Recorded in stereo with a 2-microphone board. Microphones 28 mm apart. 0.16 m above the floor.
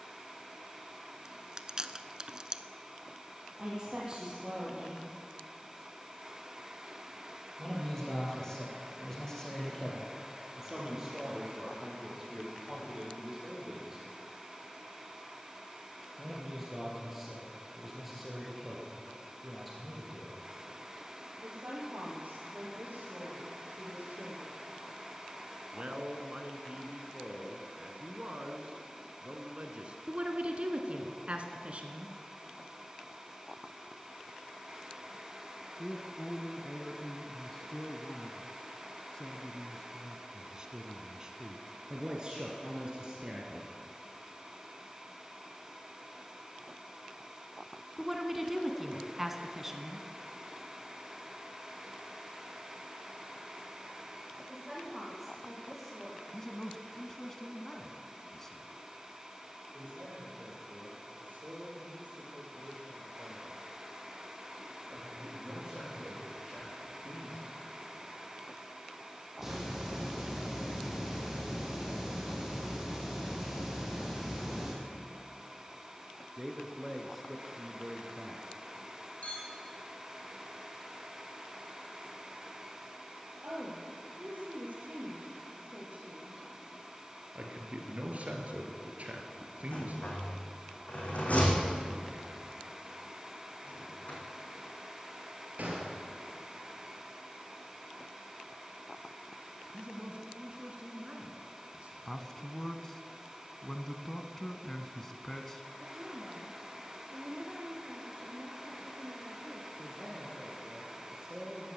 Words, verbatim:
I expect she's worrying. I don't use that as if it was necessary to kill her. And someone strive for a conflict with confident in his organs. I don't use that as if it was necessary to kill her. You asked me to do it. His grandparents told a good story. He was good. Well might he be told that he was the legislator. But what are we to do with you? Asked the fisherman. If only there were in still water, said the master as he stood on the street. Her voice shook, almost hysterically. But what are we to do with you? Asked the fisherman. His grandparents told this story. He's a most interesting man, he said. He examined, therefore, so that he took a great quantity. But I need no scepter, chap, please. David's legs slipped from the bird's back. Oh, who's he, is he? Said she. I can give no sense of the chap, please. He's a most interesting man, he said. Afterwards, when the doctor and his pets... But how, Mother? And whenever I am hurt, I should not have to think about this. He examined, therefore, the soil of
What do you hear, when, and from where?
1.2 s chewing: 20° right (ahead or behind), 0.5 m
3.6 s a woman speaking: 35° right (ahead or behind), 6 m
7.6 s a man speaking: 20° left (ahead or behind), 5 m
10.6 s a man speaking: 15° right (ahead or behind), 5 m
16.2 s a man speaking: 10° right (ahead or behind), 4 m
21.4 s a woman speaking: 75° right (ahead or behind), 5 m
25.7 s a man speaking: 40° right (ahead or behind), 1.4 m
30.1 s a woman speaking: 45° right (ahead or behind), 1.5 m
35.8 s a man speaking: 20° left (ahead or behind), 1.0 m
40.3 s a man speaking: 25° right (ahead or behind), 1.3 m
41.9 s a man speaking: 25° right (ahead or behind), 1.8 m
48.0 s a woman speaking: 15° right (ahead or behind), 1.3 m
54.5 s a woman speaking: 5° left (ahead or behind), 6 m
56.3 s a man speaking: 15° left (ahead or behind), 1.1 m
59.7 s a man speaking: 75° right (ahead or behind), 5 m
64.9 s a man speaking: 25° right (ahead or behind), 6.5 m
69.4 s a hiss: 10° right (ahead or behind), 3.5 m
76.4 s a man speaking: 5° right (ahead or behind), 1.8 m
79.2 s a clink: 45° left (ahead or behind), 4.5 m
83.4 s a woman speaking: 65° right (ahead or behind), 5 m
87.3 s a man speaking: 50° right (ahead or behind), 2.5 m
89.7 s a rattle: 60° left (ahead or behind), 4 m
95.6 s a gunshot: 65° right (ahead or behind), 3 m
99.7 s a man speaking: 45° right (ahead or behind), 1.6 m
102.0 s a man speaking: 10° left (ahead or behind), 1.1 m
105.8 s a woman speaking: 50° right (ahead or behind), 2.5 m
109.8 s a man speaking: 20° right (ahead or behind), 2.5 m